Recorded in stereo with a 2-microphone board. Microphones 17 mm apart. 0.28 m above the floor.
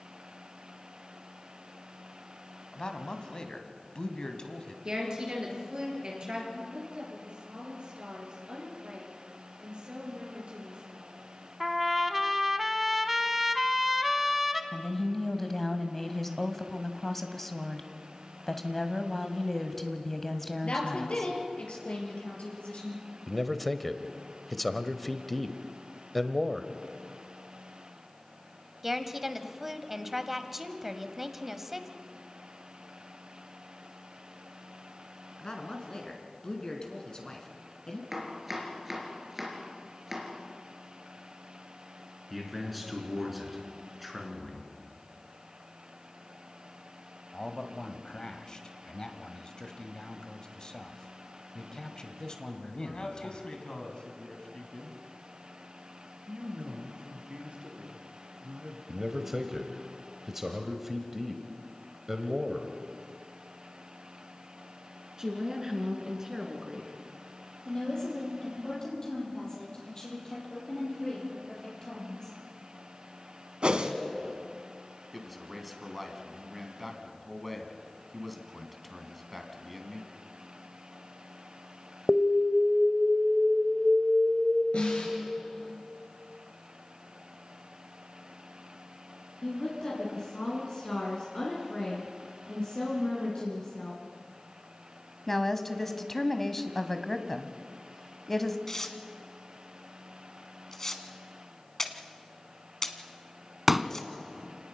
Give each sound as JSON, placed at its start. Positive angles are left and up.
{"t": 2.7, "sound": "a man speaking", "side_deg": 45, "distance_m": 2.0}
{"t": 4.8, "sound": "a woman speaking", "side_deg": -45, "distance_m": 5.5}
{"t": 6.5, "sound": "a woman speaking", "side_deg": -55, "distance_m": 6.5}
{"t": 11.6, "sound": "a trumpet", "side_deg": -10, "distance_m": 0.8}
{"t": 14.7, "sound": "a woman speaking", "side_deg": 15, "distance_m": 1.6}
{"t": 20.6, "sound": "a woman speaking", "side_deg": 80, "distance_m": 5.5}
{"t": 23.3, "sound": "a man speaking", "side_deg": 5, "distance_m": 1.0}
{"t": 28.8, "sound": "a woman speaking", "side_deg": -15, "distance_m": 1.4}
{"t": 35.4, "sound": "a man speaking", "side_deg": 35, "distance_m": 3.5}
{"t": 38.1, "sound": "chopping", "side_deg": -5, "distance_m": 4.0}
{"t": 42.3, "sound": "a man speaking", "side_deg": 0, "distance_m": 4.5}
{"t": 47.3, "sound": "a man speaking", "side_deg": 40, "distance_m": 1.7}
{"t": 52.8, "sound": "a man speaking", "side_deg": 50, "distance_m": 2.5}
{"t": 56.3, "sound": "a man speaking", "side_deg": -75, "distance_m": 4.5}
{"t": 58.9, "sound": "a man speaking", "side_deg": -15, "distance_m": 1.4}
{"t": 65.2, "sound": "a woman speaking", "side_deg": -30, "distance_m": 3.5}
{"t": 67.7, "sound": "a woman speaking", "side_deg": 35, "distance_m": 8.0}
{"t": 73.6, "sound": "a whoosh", "side_deg": -55, "distance_m": 1.5}
{"t": 75.1, "sound": "a man speaking", "side_deg": 0, "distance_m": 2.5}
{"t": 82.1, "sound": "an alarm", "side_deg": -5, "distance_m": 1.0}
{"t": 84.7, "sound": "a snare drum", "side_deg": 70, "distance_m": 4.5}
{"t": 89.4, "sound": "a woman speaking", "side_deg": 50, "distance_m": 3.5}
{"t": 95.3, "sound": "a woman speaking", "side_deg": 15, "distance_m": 1.5}
{"t": 98.7, "sound": "tearing paper", "side_deg": 20, "distance_m": 1.5}
{"t": 103.7, "sound": "a pop", "side_deg": -15, "distance_m": 0.8}